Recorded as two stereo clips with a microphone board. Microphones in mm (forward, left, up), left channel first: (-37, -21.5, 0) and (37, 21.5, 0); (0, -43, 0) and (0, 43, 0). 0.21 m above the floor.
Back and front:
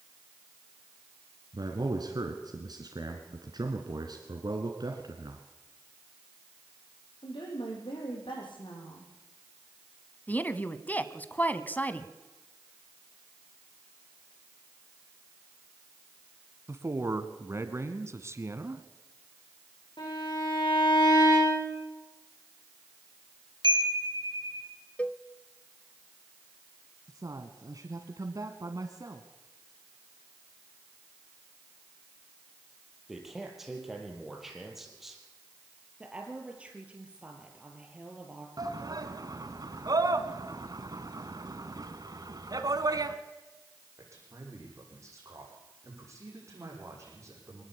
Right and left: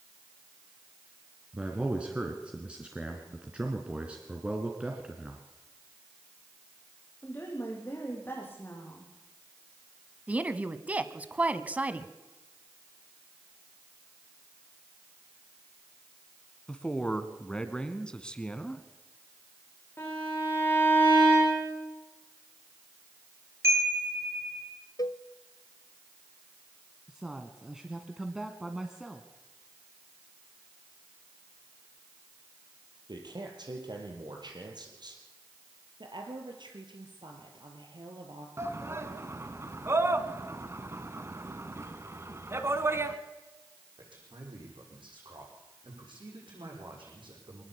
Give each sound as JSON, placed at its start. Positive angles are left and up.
{"t": 1.5, "sound": "a man speaking", "azimuth_deg": 15, "distance_m": 2.5}
{"t": 7.2, "sound": "a woman speaking", "azimuth_deg": -155, "distance_m": 8.5}
{"t": 10.3, "sound": "a woman speaking", "azimuth_deg": 155, "distance_m": 1.3}
{"t": 16.7, "sound": "a man speaking", "azimuth_deg": -15, "distance_m": 1.8}
{"t": 20.0, "sound": "a violin", "azimuth_deg": -155, "distance_m": 10.0}
{"t": 23.6, "sound": "a chime", "azimuth_deg": 40, "distance_m": 5.0}
{"t": 25.0, "sound": "a cowbell", "azimuth_deg": -80, "distance_m": 0.5}
{"t": 27.1, "sound": "a woman speaking", "azimuth_deg": 10, "distance_m": 1.5}
{"t": 33.1, "sound": "a man speaking", "azimuth_deg": 115, "distance_m": 5.5}
{"t": 36.0, "sound": "a woman speaking", "azimuth_deg": 105, "distance_m": 4.5}
{"t": 38.6, "sound": "a shout", "azimuth_deg": 45, "distance_m": 1.9}
{"t": 44.0, "sound": "a man speaking", "azimuth_deg": 80, "distance_m": 10.0}